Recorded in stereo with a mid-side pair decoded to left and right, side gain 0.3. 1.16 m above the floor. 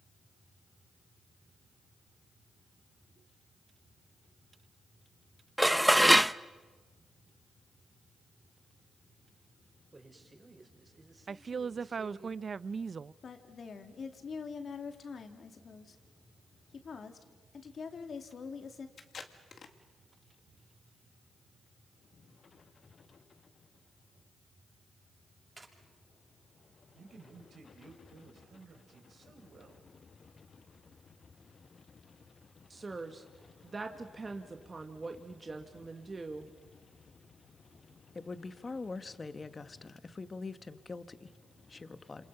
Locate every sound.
5.6 s dishes clattering: 5° right, 0.7 m
9.9 s a man speaking: 35° right, 6 m
11.3 s a woman speaking: 55° right, 0.6 m
13.2 s a woman speaking: 60° left, 2.5 m
19.0 s tape being pulled: 65° left, 2 m
25.6 s tearing paper: 30° right, 7 m
26.9 s a man speaking: 70° right, 5 m
32.7 s a woman speaking: 40° right, 1.9 m
38.1 s a woman speaking: 40° left, 1.4 m